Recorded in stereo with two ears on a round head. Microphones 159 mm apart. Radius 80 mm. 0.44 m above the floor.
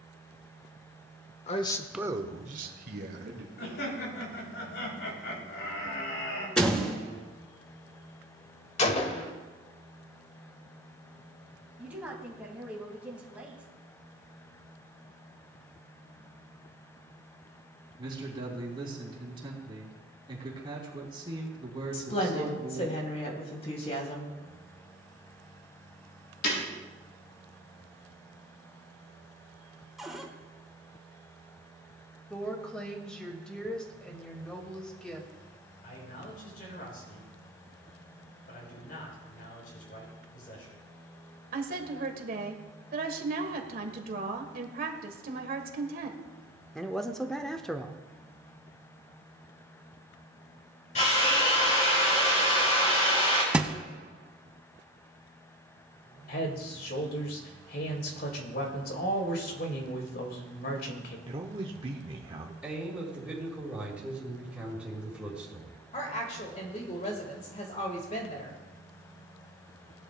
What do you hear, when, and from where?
1.5 s a man speaking: 40° left (ahead or behind), 1.1 m; by 3.5 s 65° right (ahead or behind), 2.5 m
3.6 s laughter: 70° left (ahead or behind), 6 m
6.6 s a door slam: 5° left (ahead or behind), 4 m
8.8 s a gunshot: 35° left (ahead or behind), 1.2 m
11.8 s a woman speaking: 10° right (ahead or behind), 2.5 m
18.0 s a man speaking: 25° right (ahead or behind), 3.5 m
21.9 s a woman speaking: 35° left (ahead or behind), 3 m
26.4 s breaking glass: 60° left (ahead or behind), 7 m
30.0 s a cupboard door: centre (ahead or behind), 1.5 m
32.3 s a woman speaking: 5° left (ahead or behind), 2.5 m
35.8 s a man speaking: 50° left (ahead or behind), 6.5 m
41.5 s a woman speaking: 50° right (ahead or behind), 1.7 m
46.8 s a man speaking: 5° left (ahead or behind), 0.8 m
51.0 s a drill: 40° left (ahead or behind), 5 m
53.5 s a thud: 5° right (ahead or behind), 0.6 m
56.3 s a man speaking: 55° left (ahead or behind), 2.5 m
61.3 s a man speaking: 30° right (ahead or behind), 1.0 m
62.6 s a man speaking: 5° right (ahead or behind), 4 m
65.9 s a woman speaking: 40° left (ahead or behind), 2 m